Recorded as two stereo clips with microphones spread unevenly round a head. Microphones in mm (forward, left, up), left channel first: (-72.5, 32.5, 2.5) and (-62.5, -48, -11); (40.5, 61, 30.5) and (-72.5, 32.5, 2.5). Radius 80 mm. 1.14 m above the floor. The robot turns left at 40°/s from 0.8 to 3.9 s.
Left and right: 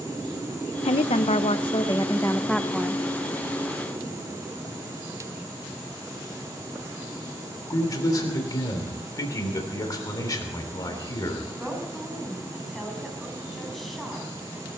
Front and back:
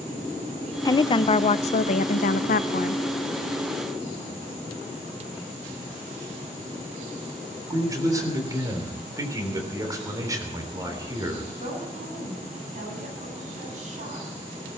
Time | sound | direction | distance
0.8 | a woman speaking | 75° left | 0.6 m
7.7 | a man speaking | 135° left | 3.5 m
11.6 | a woman speaking | 175° right | 7.5 m